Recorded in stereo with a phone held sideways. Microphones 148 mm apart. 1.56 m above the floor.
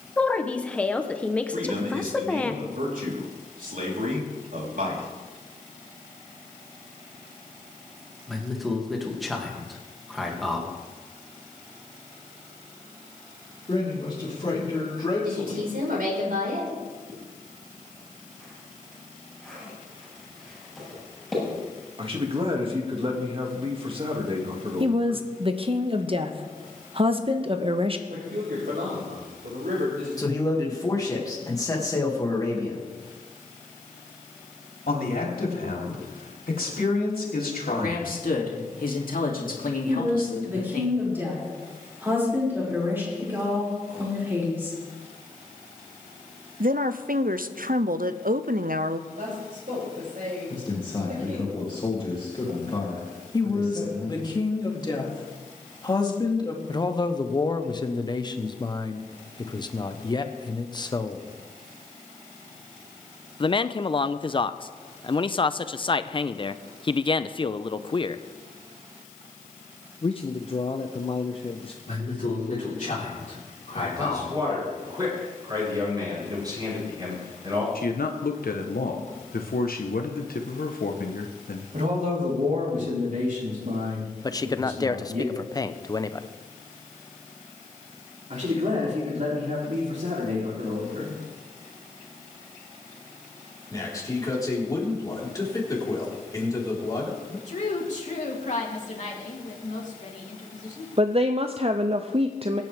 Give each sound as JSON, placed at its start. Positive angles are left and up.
{"t": 0.2, "sound": "a woman speaking", "side_deg": 10, "distance_m": 0.9}
{"t": 1.5, "sound": "a man speaking", "side_deg": -65, "distance_m": 3.5}
{"t": 8.3, "sound": "a man speaking", "side_deg": 0, "distance_m": 2.5}
{"t": 13.7, "sound": "a man speaking", "side_deg": 30, "distance_m": 4.0}
{"t": 15.2, "sound": "a woman speaking", "side_deg": -75, "distance_m": 4.5}
{"t": 17.1, "sound": "a zipper", "side_deg": 0, "distance_m": 7.5}
{"t": 22.0, "sound": "a man speaking", "side_deg": -35, "distance_m": 2.0}
{"t": 24.8, "sound": "a woman speaking", "side_deg": -40, "distance_m": 1.1}
{"t": 28.1, "sound": "a man speaking", "side_deg": -75, "distance_m": 5.5}
{"t": 30.2, "sound": "a man speaking", "side_deg": 25, "distance_m": 2.5}
{"t": 34.9, "sound": "a man speaking", "side_deg": 85, "distance_m": 3.5}
{"t": 37.8, "sound": "a man speaking", "side_deg": 75, "distance_m": 2.5}
{"t": 39.9, "sound": "a woman speaking", "side_deg": -15, "distance_m": 6.0}
{"t": 46.6, "sound": "a woman speaking", "side_deg": -70, "distance_m": 0.6}
{"t": 49.1, "sound": "a woman speaking", "side_deg": -65, "distance_m": 7.0}
{"t": 50.5, "sound": "a man speaking", "side_deg": 30, "distance_m": 3.0}
{"t": 53.3, "sound": "a woman speaking", "side_deg": 30, "distance_m": 2.0}
{"t": 56.7, "sound": "a man speaking", "side_deg": 30, "distance_m": 1.1}
{"t": 63.4, "sound": "a man speaking", "side_deg": 35, "distance_m": 0.5}
{"t": 70.0, "sound": "a man speaking", "side_deg": 40, "distance_m": 0.7}
{"t": 71.8, "sound": "a man speaking", "side_deg": 60, "distance_m": 4.0}
{"t": 74.0, "sound": "a man speaking", "side_deg": -30, "distance_m": 8.0}
{"t": 77.8, "sound": "a man speaking", "side_deg": 85, "distance_m": 1.1}
{"t": 81.7, "sound": "a man speaking", "side_deg": -60, "distance_m": 3.5}
{"t": 84.2, "sound": "a man speaking", "side_deg": 25, "distance_m": 0.7}
{"t": 88.3, "sound": "a man speaking", "side_deg": -55, "distance_m": 3.5}
{"t": 93.7, "sound": "a man speaking", "side_deg": 25, "distance_m": 4.0}
{"t": 97.5, "sound": "a woman speaking", "side_deg": 55, "distance_m": 3.0}
{"t": 101.0, "sound": "a woman speaking", "side_deg": -40, "distance_m": 0.5}